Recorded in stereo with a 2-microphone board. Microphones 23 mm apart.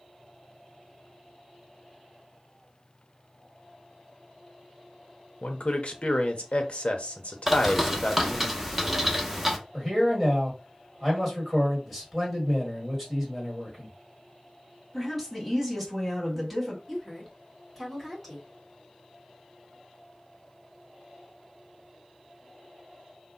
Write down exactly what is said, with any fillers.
One could experience excess and satiety without the... For here and now, I must record the splendid manner in which these men are working. Perhaps the easiest way out of the difficult... You heard Cavalcanti.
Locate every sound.
5.4 s a man speaking: 60° left (ahead or behind), 0.7 m
7.5 s a bird: 5° right (ahead or behind), 0.8 m
9.7 s a man speaking: centre (ahead or behind), 1.8 m
14.9 s a woman speaking: centre (ahead or behind), 1.9 m
16.9 s a woman speaking: 5° left (ahead or behind), 1.6 m